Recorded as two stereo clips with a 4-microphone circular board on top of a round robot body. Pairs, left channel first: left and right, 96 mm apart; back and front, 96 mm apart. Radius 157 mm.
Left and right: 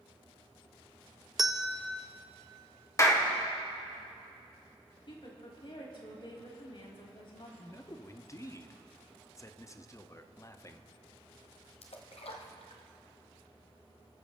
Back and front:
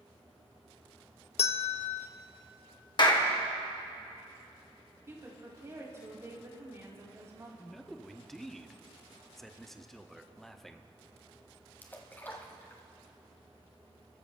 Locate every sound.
1.4 s a bell: 175° right, 0.6 m
3.0 s a clap: 150° left, 2 m
5.1 s a woman speaking: 60° left, 3.5 m
7.6 s a man speaking: 95° left, 1.1 m
11.8 s a splash: 105° left, 1.3 m